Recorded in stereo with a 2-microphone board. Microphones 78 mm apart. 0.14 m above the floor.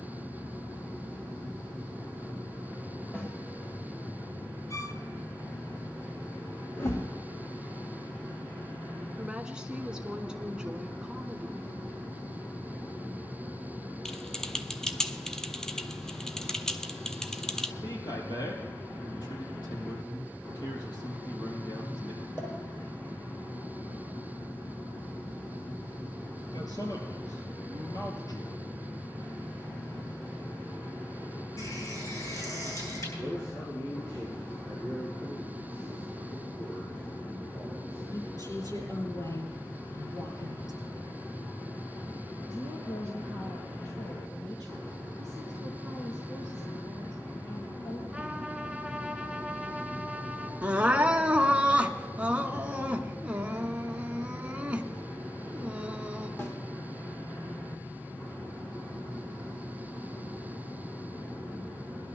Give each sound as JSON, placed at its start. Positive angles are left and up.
{"t": 3.1, "sound": "a snare drum", "side_deg": 30, "distance_m": 4.0}
{"t": 4.7, "sound": "a violin", "side_deg": 45, "distance_m": 0.9}
{"t": 6.8, "sound": "a whoosh", "side_deg": 50, "distance_m": 3.5}
{"t": 9.2, "sound": "a woman speaking", "side_deg": -10, "distance_m": 1.0}
{"t": 14.1, "sound": "typing on a keyboard", "side_deg": 10, "distance_m": 0.6}
{"t": 17.8, "sound": "a man speaking", "side_deg": 65, "distance_m": 5.0}
{"t": 22.4, "sound": "a pop", "side_deg": 35, "distance_m": 4.0}
{"t": 26.4, "sound": "a man speaking", "side_deg": 55, "distance_m": 3.5}
{"t": 31.6, "sound": "a running tap", "side_deg": 50, "distance_m": 6.0}
{"t": 33.2, "sound": "a man speaking", "side_deg": 60, "distance_m": 7.5}
{"t": 38.1, "sound": "a woman speaking", "side_deg": 50, "distance_m": 7.5}
{"t": 42.5, "sound": "a woman speaking", "side_deg": 55, "distance_m": 3.5}
{"t": 48.1, "sound": "a trumpet", "side_deg": -5, "distance_m": 1.9}
{"t": 50.6, "sound": "crying", "side_deg": -15, "distance_m": 0.7}
{"t": 56.4, "sound": "a snare drum", "side_deg": 25, "distance_m": 2.0}